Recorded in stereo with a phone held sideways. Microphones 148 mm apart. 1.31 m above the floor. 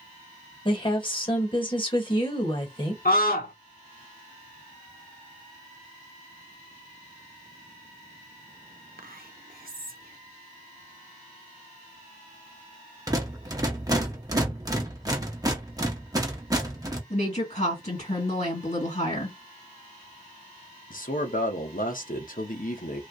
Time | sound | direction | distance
0.7 | a woman speaking | 35° left (ahead or behind) | 1.3 m
3.0 | a scream | 85° left | 1.1 m
9.0 | whispering | 80° right | 0.8 m
13.1 | a rattle | 25° right (ahead or behind) | 1.0 m
17.1 | a woman speaking | 55° left (ahead or behind) | 2 m
20.9 | a man speaking | 65° left (ahead or behind) | 1.0 m